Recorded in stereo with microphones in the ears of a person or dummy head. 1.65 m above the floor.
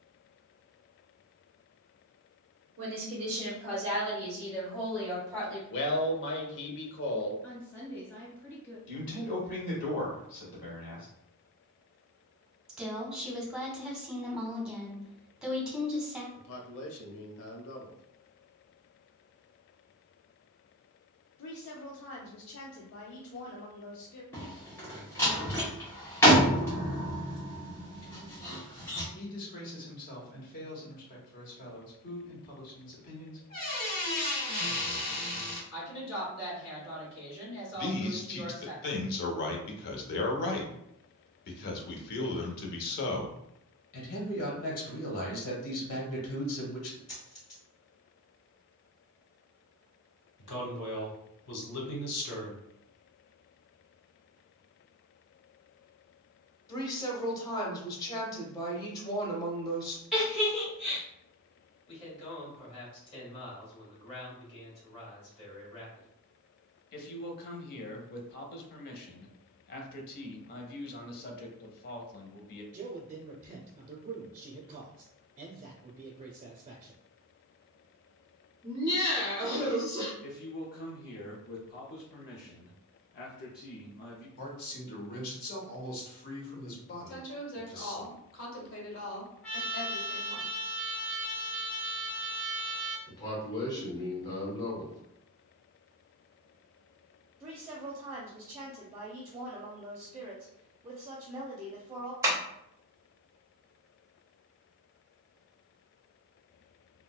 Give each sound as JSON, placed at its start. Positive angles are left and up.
{"t": 2.8, "sound": "a woman speaking", "side_deg": -55, "distance_m": 0.9}
{"t": 5.7, "sound": "a man speaking", "side_deg": 65, "distance_m": 0.7}
{"t": 7.4, "sound": "a woman speaking", "side_deg": 15, "distance_m": 1.5}
{"t": 8.9, "sound": "a man speaking", "side_deg": 45, "distance_m": 1.5}
{"t": 12.7, "sound": "a woman speaking", "side_deg": -5, "distance_m": 0.9}
{"t": 16.4, "sound": "a man speaking", "side_deg": 65, "distance_m": 0.7}
{"t": 21.4, "sound": "a woman speaking", "side_deg": 65, "distance_m": 0.5}
{"t": 24.3, "sound": "a door slam", "side_deg": 15, "distance_m": 0.8}
{"t": 29.1, "sound": "a man speaking", "side_deg": 45, "distance_m": 1.3}
{"t": 33.5, "sound": "a squeak", "side_deg": 35, "distance_m": 1.8}
{"t": 35.7, "sound": "a woman speaking", "side_deg": 65, "distance_m": 1.9}
{"t": 37.8, "sound": "a man speaking", "side_deg": 55, "distance_m": 0.8}
{"t": 43.9, "sound": "a man speaking", "side_deg": 70, "distance_m": 1.2}
{"t": 47.1, "sound": "a dropped coin", "side_deg": 40, "distance_m": 1.7}
{"t": 50.4, "sound": "a man speaking", "side_deg": 85, "distance_m": 1.3}
{"t": 56.7, "sound": "a woman speaking", "side_deg": 25, "distance_m": 0.9}
{"t": 60.1, "sound": "a giggle", "side_deg": 0, "distance_m": 1.3}
{"t": 61.9, "sound": "a man speaking", "side_deg": 30, "distance_m": 1.9}
{"t": 66.9, "sound": "a man speaking", "side_deg": 50, "distance_m": 0.8}
{"t": 72.7, "sound": "a man speaking", "side_deg": -30, "distance_m": 0.5}
{"t": 78.6, "sound": "laughter", "side_deg": 20, "distance_m": 1.9}
{"t": 80.2, "sound": "a man speaking", "side_deg": 45, "distance_m": 0.6}
{"t": 84.4, "sound": "a man speaking", "side_deg": 50, "distance_m": 1.2}
{"t": 87.1, "sound": "a woman speaking", "side_deg": 70, "distance_m": 1.6}
{"t": 89.4, "sound": "a trumpet", "side_deg": 5, "distance_m": 0.6}
{"t": 93.1, "sound": "a man speaking", "side_deg": 20, "distance_m": 1.2}
{"t": 97.4, "sound": "a woman speaking", "side_deg": -20, "distance_m": 0.7}
{"t": 102.2, "sound": "tapping", "side_deg": -15, "distance_m": 0.8}